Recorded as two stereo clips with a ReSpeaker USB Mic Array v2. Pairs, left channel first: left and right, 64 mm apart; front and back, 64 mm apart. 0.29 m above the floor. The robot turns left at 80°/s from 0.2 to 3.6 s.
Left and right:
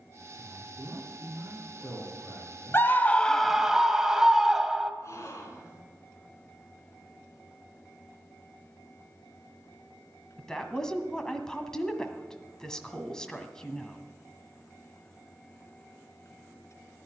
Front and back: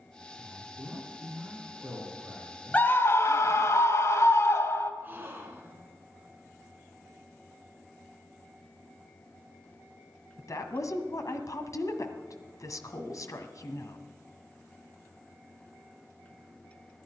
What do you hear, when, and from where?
0.4 s a man speaking: 85° right, 5 m; by 3.7 s 20° left, 5 m
2.7 s a scream: 55° left, 1.2 m; by 4.9 s 10° right, 1.2 m
5.0 s a gasp: 120° left, 3.5 m
10.4 s a woman speaking: 10° left, 1.6 m